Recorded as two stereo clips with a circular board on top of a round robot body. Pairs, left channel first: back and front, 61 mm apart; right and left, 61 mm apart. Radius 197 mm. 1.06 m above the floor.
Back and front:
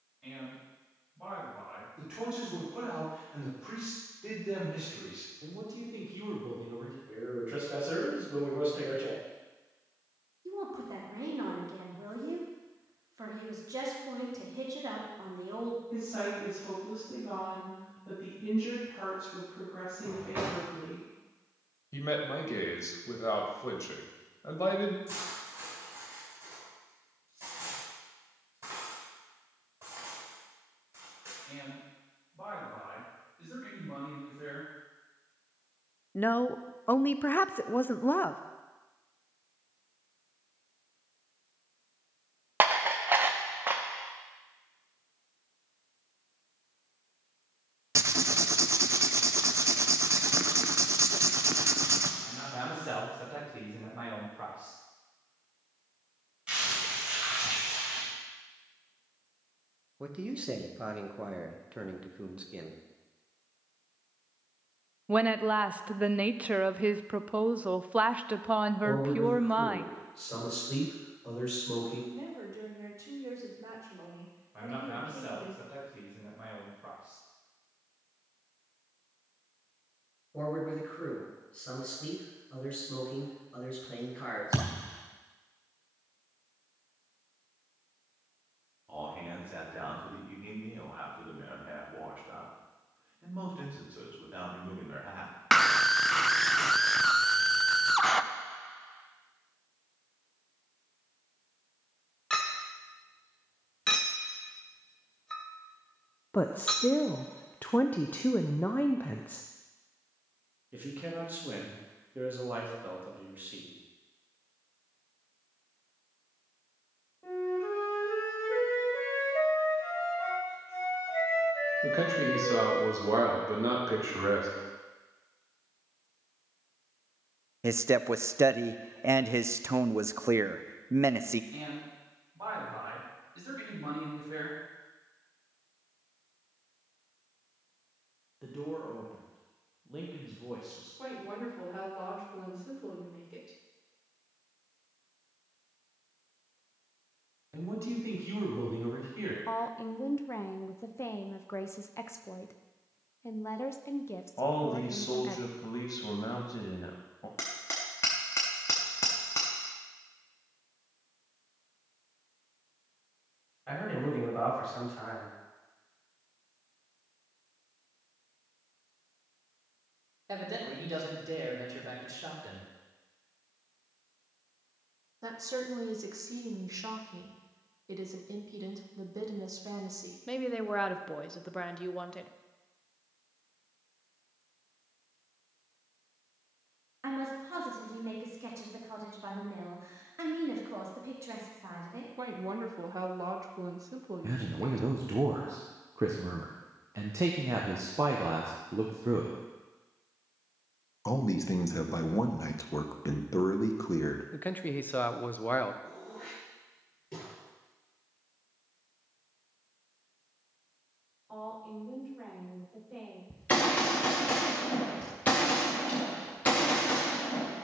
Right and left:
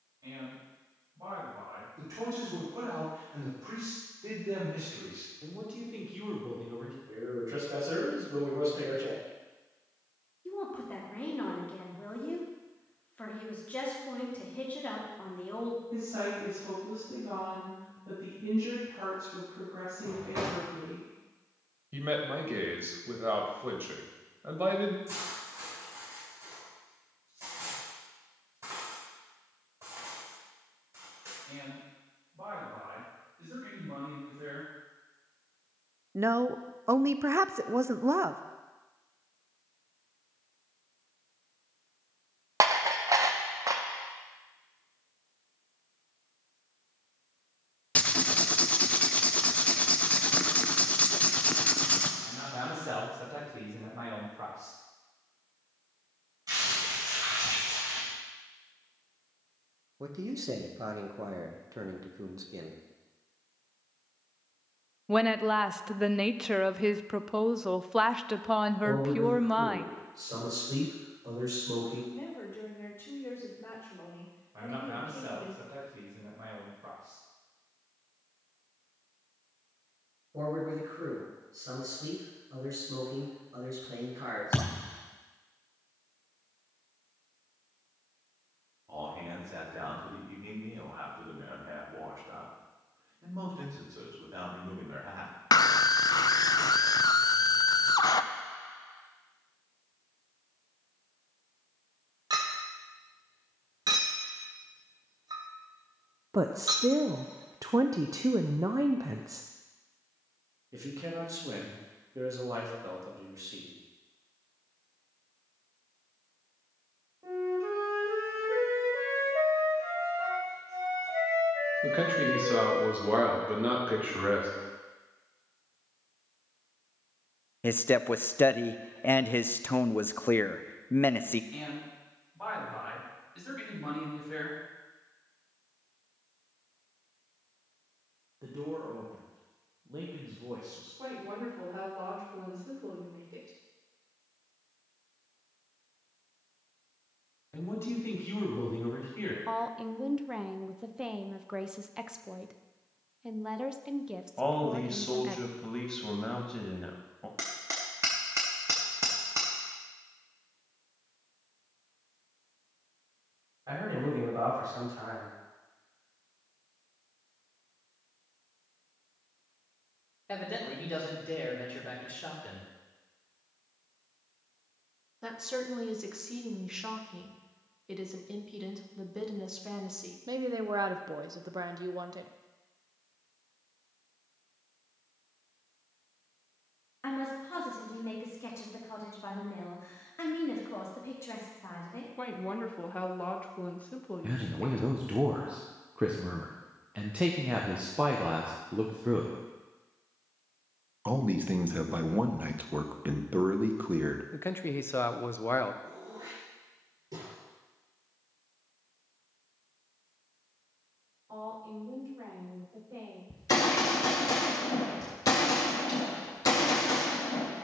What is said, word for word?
And by the by, the torches were put out and the priests did their mysteries. And what do you think you were building over here, trespassers, when we roasting our check? You won't put that rein on again, will you? For he was just going to hitch it up on the old. His sight is hopelessly gone, but the injured parts were progressing favorably. He met my gaze without flinching and lighted. And by the by, is there any money in the affair? No, only perhaps it wasn't love. I'm not bound to sell except I please and at my own price. What do you say? Pod inquired, turning to Coonskin. When at last the nature of his proposal flashed upon her All pure mind. Some asleep, others smoking. Never during their two years of matrimony I'm had not he bound to sell his... except I please and at my own price. Forward were the crew, some asleep, others smoking, others playing cards. All hands sat down to the evening meal after the men had washed up, in most instances without removing their hat. But still, twenty-two and ninepence. If you cannot swim, there is a lifebelt under your seat. The country he saw was wild, but not picturesque. His step was steady, and his tone was clear, menacing. And, by the by, is there any money in the affair? The door opened. Lincoln's voice was quite wonderful how logical and simple you make it. And what do you think you were building over here? All England rang with the fame of Grace's exploit, and letters and gifts. All these soldier ev- police were mounted in. I heard him moving about for some time. Evidently, he doesn't dare venture back to Shopton. That certainly is exceedingly shocking. It is an impudent, libidinous fantasy. Maybe they were out of boys of the brand you wanted. I must positively make a sketch of the cottage by the mill. I mean, of course, the picturesque side of it. Quite wonderful how logical and simple you are. Getting away to those doors, Chris murmured, and taking out his spyglass, looked through it. All these things have by one night's work been thoroughly cleared. The country he saw was wild. All England rang with the fame.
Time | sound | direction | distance
0.2 | a man speaking | 90° left | 6.5 m
2.0 | a man speaking | 75° left | 4.5 m
5.4 | a man speaking | 15° left | 3 m
7.1 | a man speaking | 65° left | 6 m
10.4 | a woman speaking | 25° right | 2.5 m
15.9 | a woman speaking | 70° left | 6 m
20.1 | a drawer | 55° left | 0.8 m
21.9 | a man speaking | 140° left | 1.9 m
25.1 | cutlery clinking | 50° left | 5 m
31.4 | a man speaking | 90° left | 5 m
36.1 | a woman speaking | 125° left | 0.5 m
42.6 | dishes clattering | 55° left | 0.6 m
48.0 | writing | 25° right | 0.9 m
52.2 | a man speaking | 65° left | 5 m
56.5 | crumpling | 70° left | 4.5 m
60.0 | a man speaking | 70° left | 1.3 m
65.1 | a woman speaking | 20° left | 0.7 m
68.8 | a man speaking | 100° left | 5 m
72.1 | a woman speaking | 35° right | 3 m
74.5 | a man speaking | 65° left | 5 m
80.3 | a man speaking | 105° left | 6.5 m
84.5 | a thud | 35° right | 3.5 m
88.9 | a man speaking | 65° left | 3.5 m
95.5 | a scream | 95° right | 0.5 m
102.3 | a clink | 100° left | 0.7 m
106.3 | a woman speaking | 120° left | 0.5 m
110.7 | a man speaking | 60° left | 2 m
117.2 | a flute | 120° left | 2.5 m
121.8 | a man speaking | 30° left | 2.5 m
127.6 | a man speaking | 35° right | 0.5 m
131.5 | a man speaking | 5° left | 4 m
138.4 | a man speaking | 85° left | 1.8 m
141.0 | a woman speaking | 80° left | 5 m
147.5 | a man speaking | 40° right | 3 m
149.5 | a woman speaking | 165° left | 0.9 m
154.4 | a man speaking | 165° right | 1.4 m
157.4 | hammering | 135° left | 0.7 m
163.7 | a man speaking | 95° left | 5.5 m
170.3 | a man speaking | 25° right | 2.5 m
175.2 | a woman speaking | 10° left | 1.7 m
180.3 | a woman speaking | 100° left | 0.7 m
187.0 | a woman speaking | 45° right | 2 m
192.2 | a woman speaking | 20° right | 1.2 m
194.2 | a man speaking | 25° left | 1.2 m
201.1 | a man speaking | 150° left | 1.1 m
204.3 | a man speaking | 130° right | 0.8 m
205.8 | throat clearing | 100° left | 5.5 m
211.3 | a woman speaking | 70° left | 5.5 m
213.3 | a gunshot | 115° right | 0.6 m